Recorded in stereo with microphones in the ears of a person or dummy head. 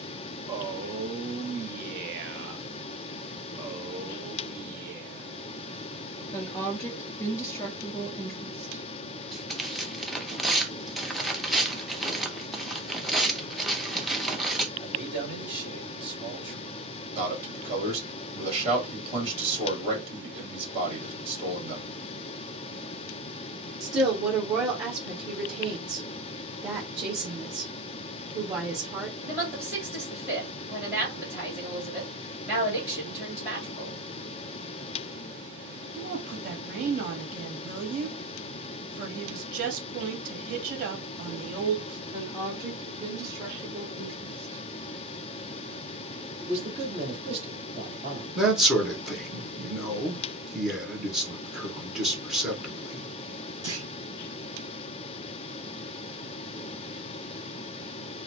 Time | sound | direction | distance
0.5 | a man speaking | 20° right (ahead or behind) | 1.0 m
6.3 | a woman speaking | 10° left (ahead or behind) | 2 m
9.2 | tearing paper | 5° left (ahead or behind) | 0.6 m
14.8 | a man speaking | 5° right (ahead or behind) | 2.5 m
17.1 | a man speaking | 30° right (ahead or behind) | 1.9 m
23.8 | a woman speaking | 25° right (ahead or behind) | 1.7 m
29.2 | a woman speaking | 10° right (ahead or behind) | 2.5 m
36.0 | a woman speaking | 45° right (ahead or behind) | 1.5 m
42.1 | a woman speaking | 15° right (ahead or behind) | 1.3 m
46.4 | a man speaking | 25° right (ahead or behind) | 1.8 m
48.4 | a man speaking | centre (ahead or behind) | 0.8 m
53.6 | a clunk | 20° right (ahead or behind) | 0.9 m